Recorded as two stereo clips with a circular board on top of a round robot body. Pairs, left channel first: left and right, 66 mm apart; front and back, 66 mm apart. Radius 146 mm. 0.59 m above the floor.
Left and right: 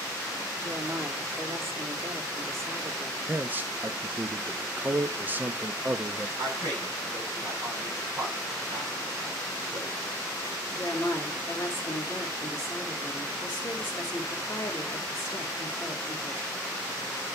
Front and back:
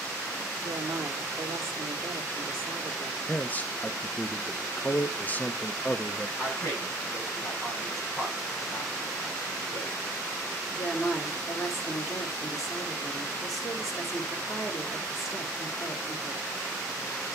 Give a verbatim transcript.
Yeah, mine. The last one I got from the side of it. Hence, I concluded that the color is something other than arcade. Yeah, mine. The last one I got from the side of it. We're still discussing the propriety of the step and credit input.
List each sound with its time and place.
0.6 s a woman speaking: 135° right, 2 m
3.3 s a man speaking: 50° right, 0.8 m
6.4 s a man speaking: 55° right, 8.5 m
10.7 s a woman speaking: 35° left, 2.5 m